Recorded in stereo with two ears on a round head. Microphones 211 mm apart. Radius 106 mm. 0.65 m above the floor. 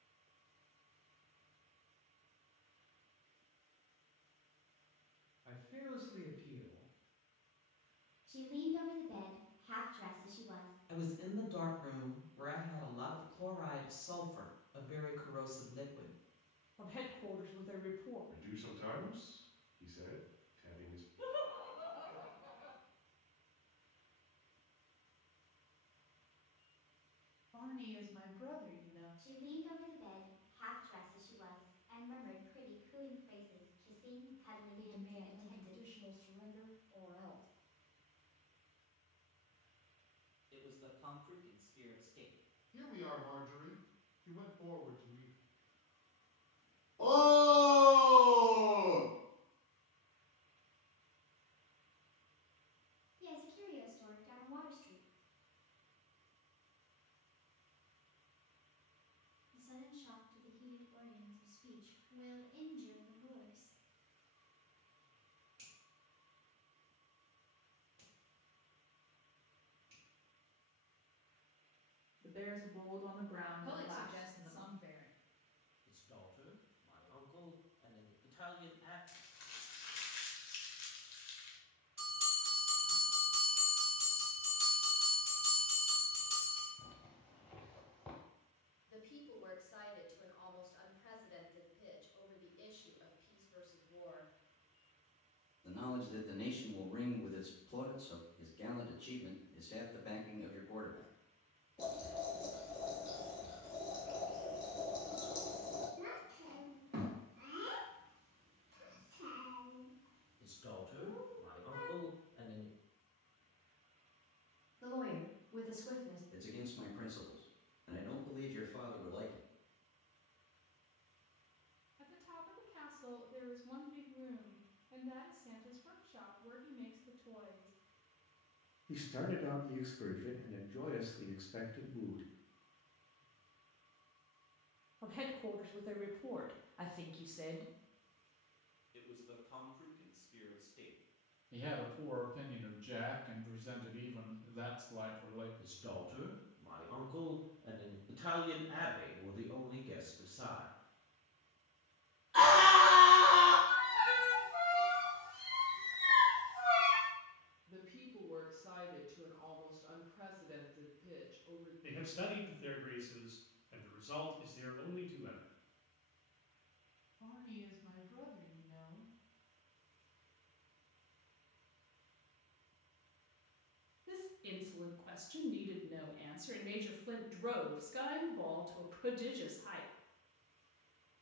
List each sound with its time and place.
5.5 s a man speaking: 25° right (ahead or behind), 0.7 m
8.3 s a woman speaking: 30° right (ahead or behind), 0.6 m
10.9 s a woman speaking: 45° left (ahead or behind), 1.0 m
16.8 s a woman speaking: 10° left (ahead or behind), 0.6 m
18.3 s a man speaking: 40° right (ahead or behind), 1.0 m
21.2 s laughter: 35° right (ahead or behind), 1.1 m
27.5 s a woman speaking: 10° left (ahead or behind), 0.7 m
29.2 s a woman speaking: 15° right (ahead or behind), 1.8 m
34.8 s a woman speaking: 10° right (ahead or behind), 1.4 m
40.5 s a man speaking: 20° right (ahead or behind), 0.9 m
42.7 s a man speaking: 20° left (ahead or behind), 0.9 m
47.0 s a shout: 10° left (ahead or behind), 1.7 m
53.2 s a woman speaking: 35° right (ahead or behind), 1.3 m
59.5 s a woman speaking: 30° right (ahead or behind), 1.4 m
65.6 s a finger snap: 75° right (ahead or behind), 1.3 m
72.2 s a woman speaking: 30° right (ahead or behind), 1.1 m
73.6 s a woman speaking: 10° left (ahead or behind), 1.1 m
75.9 s a man speaking: 20° left (ahead or behind), 0.7 m
79.1 s crumpling: 70° left (ahead or behind), 0.7 m
82.0 s a bell: 25° right (ahead or behind), 1.5 m
86.8 s a zipper: 5° left (ahead or behind), 1.0 m
88.9 s a woman speaking: 55° left (ahead or behind), 0.9 m
95.6 s a man speaking: 15° left (ahead or behind), 1.5 m
101.8 s boiling: 25° left (ahead or behind), 1.1 m
106.0 s a child speaking: 45° right (ahead or behind), 0.8 m
110.4 s a man speaking: 25° left (ahead or behind), 1.7 m
111.7 s a flute: 60° left (ahead or behind), 0.6 m
114.8 s a woman speaking: 10° left (ahead or behind), 1.4 m
116.3 s a man speaking: 30° left (ahead or behind), 0.9 m
122.0 s a woman speaking: 25° right (ahead or behind), 0.7 m
128.9 s a man speaking: 25° left (ahead or behind), 0.6 m
135.0 s a woman speaking: 5° right (ahead or behind), 0.5 m
138.9 s a man speaking: 30° left (ahead or behind), 0.8 m
141.5 s a man speaking: 30° right (ahead or behind), 0.7 m
145.6 s a man speaking: 20° right (ahead or behind), 0.5 m
152.3 s a scream: 5° right (ahead or behind), 1.7 m
153.7 s a violin: 35° right (ahead or behind), 1.1 m
157.7 s a woman speaking: 15° right (ahead or behind), 0.5 m
161.8 s a man speaking: 30° left (ahead or behind), 0.8 m
167.2 s a woman speaking: 35° left (ahead or behind), 1.0 m
174.1 s a woman speaking: 45° right (ahead or behind), 0.7 m